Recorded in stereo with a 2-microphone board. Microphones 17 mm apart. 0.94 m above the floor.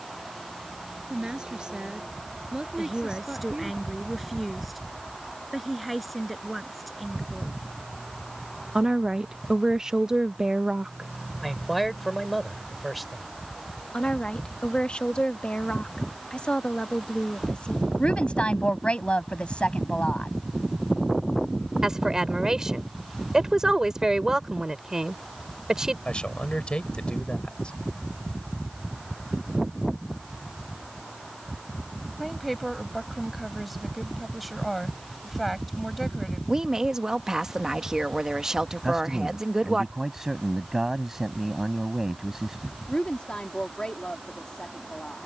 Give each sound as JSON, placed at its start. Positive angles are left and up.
{"t": 1.1, "sound": "a woman speaking", "side_deg": -50}
{"t": 2.8, "sound": "a woman speaking", "side_deg": 0}
{"t": 8.8, "sound": "a woman speaking", "side_deg": -40}
{"t": 11.4, "sound": "a man speaking", "side_deg": 0}
{"t": 13.9, "sound": "a woman speaking", "side_deg": 65}
{"t": 18.0, "sound": "a woman speaking", "side_deg": 80}
{"t": 21.8, "sound": "a woman speaking", "side_deg": -30}
{"t": 26.1, "sound": "a man speaking", "side_deg": 70}
{"t": 32.2, "sound": "a woman speaking", "side_deg": 0}
{"t": 36.5, "sound": "a woman speaking", "side_deg": -30}
{"t": 38.8, "sound": "a man speaking", "side_deg": -20}
{"t": 42.9, "sound": "a woman speaking", "side_deg": 60}